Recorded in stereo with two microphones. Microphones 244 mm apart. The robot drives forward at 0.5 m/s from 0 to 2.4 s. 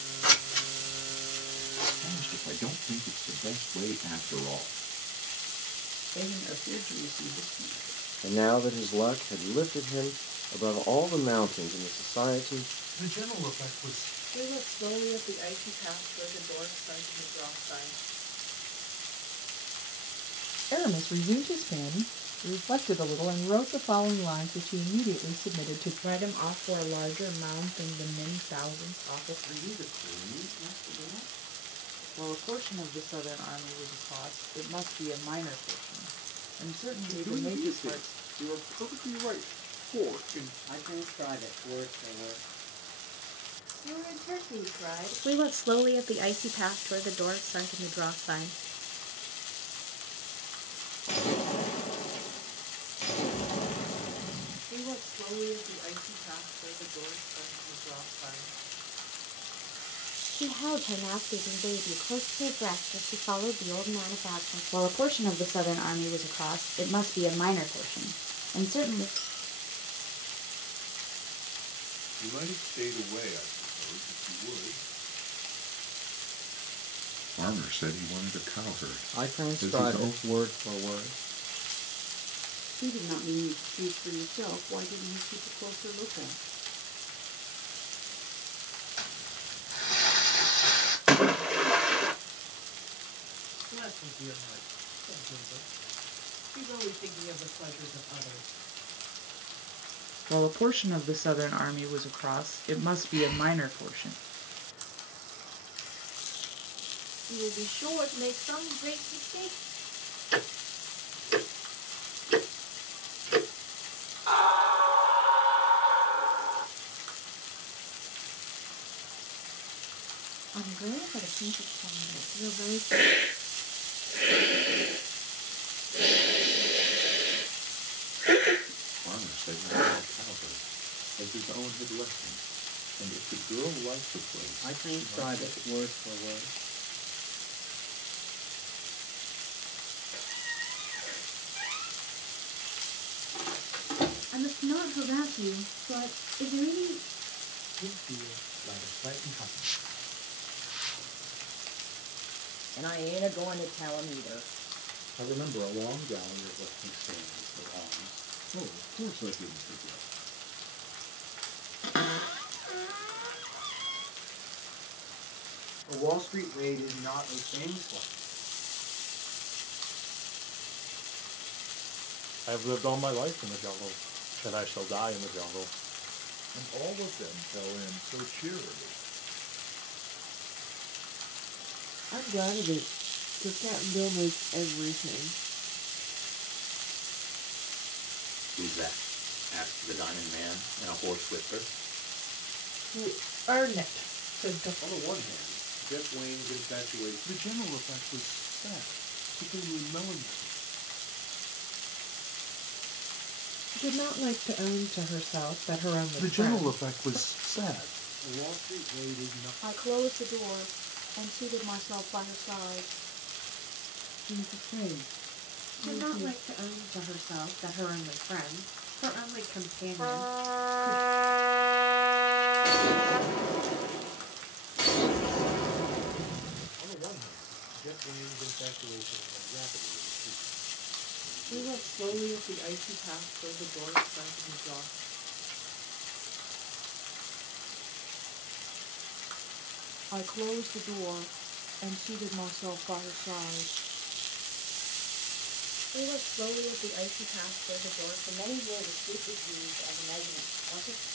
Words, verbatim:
Gosh, if I don't think it's the best way after all. Fame appeared to receive his future. And now that his luck had lifted him above all the mountains in the society, the general effect was... We looked slowly up the icy path toward the door sunk in his wrong side. Aramis resumed his pen, reflected a little, and wrote the following lines, which he immediately submitted to... Write him off for a larger amount than the many thousands offered. Are you the queen, Master Bruno? Well, a portion of the southern army was a cost. It must be a minor portion. And certainly the major parts... You are perfectly right. Fortune. I transcribe it, word for word. You were in Turkey, he cried. We went slowly up the icy path toward the door sunk in the draw sign. We went slowly up the icy path toward the door sunk in the draw sign. She held her now-sleeping baby close to her breast as she followed the old man about her. While a portion of the southern army was across, it must be a minor portion, and certainly... You might have stayed away, I suppose, if you would. Farmer said he wanted a cow herd. I transcribed it word for word. He did not mean you to choose for yourself. Why didn't he keep a closer look at it? Bless her dear heart, said David. She's always thinking of the pleasures of others. While a portion of the southern army was across, it must be a minor portion. You will be sure to make some great mistake. On the grave of the Princess Flanders, the rose... Farmer said he wanted a cow herd, as his own had left him. And if the girl liked the place... I transcribe it word for word. I must not harass you, but is there any... You feel like a frightened couple. And I ain't a-going to tell him either. I remember a long gallery of rustic stands or arms. Oh, of course I didn't forget. A Wall Street raid is not a famous one. I have lived all my life in the jungle, and I shall die in the jungle. And all of them fell in so cheerily. I'm glad of it, because Captain Bill knows everything. Who's that? Asked the Diamond Man in a hoarse whisper. Who earned it, said Duff. On the one hand, Jeff Wayne's infatuation. The general effect was sad, supremely melancholy. She did not like to own to herself that her own was The friend. General effect was sad. A Wall Street raid is not... I closed the door and seated myself by her side. She was afraid. She did not like to own to herself that her only friend, her only companion, On the one hand, Jeff Wayne's infatuation had rapidly increased. We went slowly up the icy path toward the door sunk in the draw. I closed the door and seated myself by her side. We went slowly up the icy path toward the door. For many years, a stick was used as a measurement. Once a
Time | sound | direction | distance
0.2 | scissors | 70° left (ahead or behind) | 0.9 m
2.0 | a man speaking | 5° left (ahead or behind) | 1.1 m
6.2 | a man speaking | 15° left (ahead or behind) | 1.4 m
8.2 | a man speaking | 20° left (ahead or behind) | 0.6 m
13.0 | a man speaking | 30° left (ahead or behind) | 1.8 m
14.3 | a woman speaking | 50° left (ahead or behind) | 1.0 m
20.7 | a woman speaking | 20° left (ahead or behind) | 0.6 m
26.0 | a woman speaking | 45° right (ahead or behind) | 0.7 m
29.4 | a man speaking | 30° right (ahead or behind) | 1.4 m
32.2 | a woman speaking | 20° right (ahead or behind) | 0.7 m
37.1 | a man speaking | 10° right (ahead or behind) | 1.3 m
40.6 | a man speaking | 30° right (ahead or behind) | 1.3 m
43.8 | a woman speaking | 10° right (ahead or behind) | 1.7 m
45.2 | a woman speaking | 60° right (ahead or behind) | 0.5 m
51.1 | an explosion | 30° left (ahead or behind) | 0.5 m
54.7 | a woman speaking | 5° left (ahead or behind) | 1.6 m
60.4 | a woman speaking | 10° left (ahead or behind) | 0.9 m
64.7 | a woman speaking | 15° left (ahead or behind) | 0.6 m
69.2 | a clink | 35° left (ahead or behind) | 0.7 m
72.2 | a man speaking | 35° right (ahead or behind) | 1.4 m
77.4 | a man speaking | 55° right (ahead or behind) | 0.6 m
79.1 | a man speaking | 20° right (ahead or behind) | 0.6 m
82.8 | a woman speaking | 15° right (ahead or behind) | 1.3 m
89.0 | crumpling | 35° left (ahead or behind) | 1.9 m
91.1 | a splash | 5° right (ahead or behind) | 0.7 m
93.7 | a woman speaking | 30° right (ahead or behind) | 2.0 m
100.3 | a woman speaking | 60° right (ahead or behind) | 0.6 m
103.1 | breathing | 40° left (ahead or behind) | 0.6 m
107.3 | a woman speaking | 60° right (ahead or behind) | 1.1 m
110.3 | ticking | 65° right (ahead or behind) | 0.5 m
114.3 | a scream | 25° right (ahead or behind) | 1.9 m
120.5 | a woman speaking | 5° left (ahead or behind) | 1.1 m
122.9 | a hiss | 45° right (ahead or behind) | 0.9 m
129.0 | a man speaking | 25° right (ahead or behind) | 1.4 m
134.6 | a man speaking | 5° left (ahead or behind) | 1.4 m
140.1 | a squeak | 30° left (ahead or behind) | 1.7 m
144.3 | a woman speaking | 65° right (ahead or behind) | 1.0 m
147.8 | a man speaking | 20° right (ahead or behind) | 2.0 m
149.6 | a whoosh | 5° right (ahead or behind) | 0.5 m
152.8 | a woman speaking | 30° left (ahead or behind) | 0.6 m
155.2 | a man speaking | 35° right (ahead or behind) | 1.0 m
158.5 | a man speaking | 45° left (ahead or behind) | 1.5 m
161.8 | a cupboard door | 60° left (ahead or behind) | 0.5 m
165.9 | a man speaking | 25° left (ahead or behind) | 1.4 m
172.5 | a man speaking | 20° right (ahead or behind) | 0.5 m
176.5 | a man speaking | 40° right (ahead or behind) | 0.8 m
182.1 | a woman speaking | 25° right (ahead or behind) | 0.6 m
188.6 | a man speaking | 10° right (ahead or behind) | 1.6 m
192.9 | a woman speaking | 25° right (ahead or behind) | 2.0 m
194.8 | a man speaking | 40° left (ahead or behind) | 1.0 m
197.2 | a man speaking | 25° left (ahead or behind) | 0.8 m
203.8 | a woman speaking | 25° left (ahead or behind) | 0.5 m
206.2 | a man speaking | 10° left (ahead or behind) | 0.8 m
208.2 | a man speaking | 30° right (ahead or behind) | 1.9 m
209.6 | a woman speaking | 15° right (ahead or behind) | 1.5 m
214.2 | a woman speaking | 50° left (ahead or behind) | 0.7 m
215.8 | a woman speaking | 35° right (ahead or behind) | 1.3 m
220.0 | a trumpet | 15° right (ahead or behind) | 0.7 m
222.6 | an explosion | 20° left (ahead or behind) | 1.5 m
226.8 | a man speaking | 20° right (ahead or behind) | 2 m
231.5 | a woman speaking | centre (ahead or behind) | 1.8 m
233.9 | a clap | 5° right (ahead or behind) | 1.6 m
240.1 | a woman speaking | 20° right (ahead or behind) | 0.5 m
245.9 | a woman speaking | 50° right (ahead or behind) | 0.9 m
248.3 | a woman speaking | 20° right (ahead or behind) | 2 m